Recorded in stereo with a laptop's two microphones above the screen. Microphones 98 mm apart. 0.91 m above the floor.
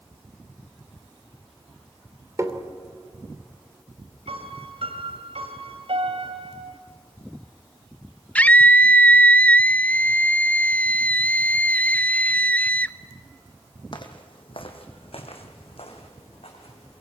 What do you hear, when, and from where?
2.4 s tapping: 30° right (ahead or behind), 2.5 m
4.3 s a piano: 80° right, 2.5 m
8.3 s a scream: 15° left (ahead or behind), 1.1 m
13.9 s footsteps: 50° left (ahead or behind), 2.5 m; by 17.0 s 75° left (ahead or behind), 4.5 m